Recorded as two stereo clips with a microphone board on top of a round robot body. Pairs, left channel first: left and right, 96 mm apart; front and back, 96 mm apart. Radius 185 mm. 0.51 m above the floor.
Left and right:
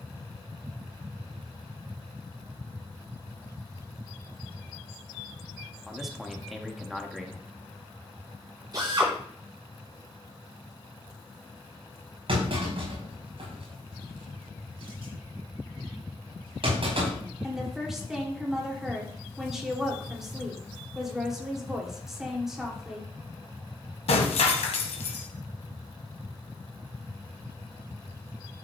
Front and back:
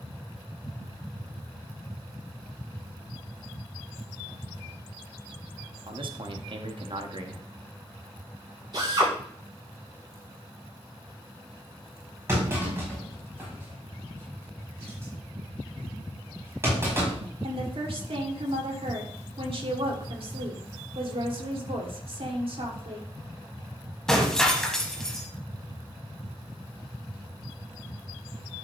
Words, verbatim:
On this point, Amory could not agree. And the first thing her mother heard when she awoke from sleep was Rosalie's voice saying softly,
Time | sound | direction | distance
5.8 | a man speaking | straight behind | 1.5 m
8.7 | a drill | 135° right | 5 m
12.3 | a clunk | 115° right | 5.5 m
17.4 | a woman speaking | 175° right | 2.5 m
24.1 | breaking glass | 85° left | 1.3 m